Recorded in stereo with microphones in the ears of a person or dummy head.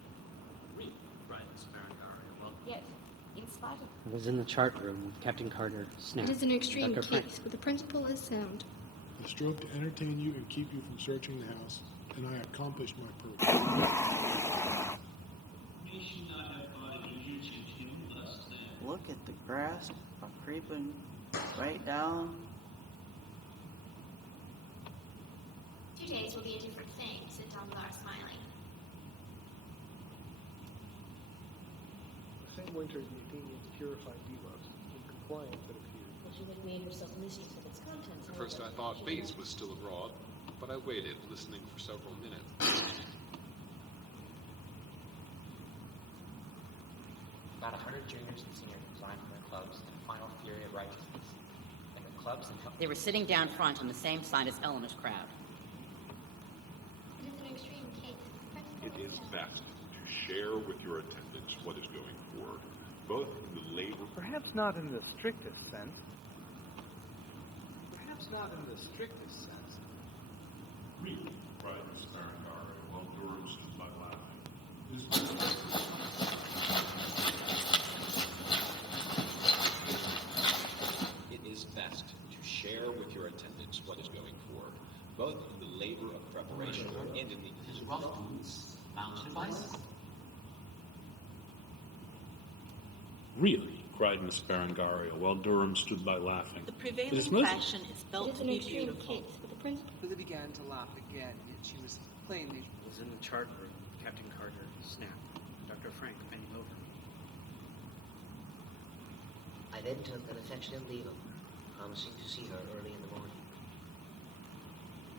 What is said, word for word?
Yet, in spite of... It was in the chart room. Captain Carter snapped. It is an extreme Doctor case, Frank. But the principle is sound. I strove to entertain you and keep you from searching the house, and I accomplished my purpose. May she not have thought of you too less than... Look at the grass creeping right down. Two days will be a different thing, said Dumbledore, smiling. Saint Winter is the Athenians' purified delos, in compliance, it appears. But you had made yourself mistress of its contents. At first I thought Bates was still abroad, but I waited, listening for several minutes. About a hundred juniors and seniors resigned from their clubs in a final fury of righteousness. And the clubs and... They were sitting down front on the same side as Eleanor's crowd. It is an extreme case. It is best to share with your attendants what is going forward, both in the labor... Perhaps not in the strictest sense. Perhaps not in the strictest sense. Read, cried Miss Farrington, while Durham stood by laughing. This It is best to share with your attendants what is going forward, both in the labor of preparation and in the... His rough boots, mounted devices. Really? Cried Miss Berengaria, while Durham stood by laughing. The prevailing fashion is felt to be beautiful. Case, but the principal... Lily began to laugh again, yet she was plainly... It was in the chart room. Captain Carter snapped. Doctor Frank bending over me. I then took an affectionate leave of her, promising to see her early in the morning.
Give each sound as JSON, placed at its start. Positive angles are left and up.
{"t": 0.7, "sound": "a man speaking", "side_deg": 85, "distance_m": 3.5}
{"t": 2.6, "sound": "a woman speaking", "side_deg": 25, "distance_m": 2.5}
{"t": 4.0, "sound": "a man speaking", "side_deg": -25, "distance_m": 0.6}
{"t": 6.2, "sound": "a woman speaking", "side_deg": 55, "distance_m": 1.5}
{"t": 9.2, "sound": "a man speaking", "side_deg": 45, "distance_m": 1.0}
{"t": 13.4, "sound": "a splash", "side_deg": 15, "distance_m": 0.5}
{"t": 15.8, "sound": "a man speaking", "side_deg": 35, "distance_m": 9.5}
{"t": 18.8, "sound": "a man speaking", "side_deg": -15, "distance_m": 2.0}
{"t": 21.3, "sound": "a gunshot", "side_deg": 55, "distance_m": 2.5}
{"t": 26.0, "sound": "a woman speaking", "side_deg": 80, "distance_m": 6.5}
{"t": 32.4, "sound": "a man speaking", "side_deg": 5, "distance_m": 2.0}
{"t": 36.2, "sound": "a woman speaking", "side_deg": 40, "distance_m": 4.5}
{"t": 38.3, "sound": "a man speaking", "side_deg": -5, "distance_m": 2.0}
{"t": 42.6, "sound": "a snare drum", "side_deg": 70, "distance_m": 8.5}
{"t": 47.6, "sound": "a man speaking", "side_deg": 25, "distance_m": 5.5}
{"t": 52.8, "sound": "a woman speaking", "side_deg": -50, "distance_m": 1.4}
{"t": 57.2, "sound": "a woman speaking", "side_deg": 0, "distance_m": 5.0}
{"t": 58.8, "sound": "a man speaking", "side_deg": 10, "distance_m": 3.0}
{"t": 64.2, "sound": "a man speaking", "side_deg": 10, "distance_m": 0.7}
{"t": 67.9, "sound": "a man speaking", "side_deg": 45, "distance_m": 3.5}
{"t": 70.9, "sound": "a man speaking", "side_deg": 40, "distance_m": 8.0}
{"t": 75.1, "sound": "a rattle", "side_deg": 30, "distance_m": 4.0}
{"t": 81.3, "sound": "a man speaking", "side_deg": -35, "distance_m": 3.5}
{"t": 86.5, "sound": "a woman speaking", "side_deg": 15, "distance_m": 8.0}
{"t": 93.3, "sound": "a man speaking", "side_deg": 40, "distance_m": 1.2}
{"t": 96.7, "sound": "a woman speaking", "side_deg": -5, "distance_m": 2.5}
{"t": 98.2, "sound": "a woman speaking", "side_deg": -35, "distance_m": 2.0}
{"t": 100.0, "sound": "a woman speaking", "side_deg": -15, "distance_m": 2.5}
{"t": 102.8, "sound": "a man speaking", "side_deg": 55, "distance_m": 1.8}
{"t": 109.7, "sound": "a man speaking", "side_deg": -5, "distance_m": 3.5}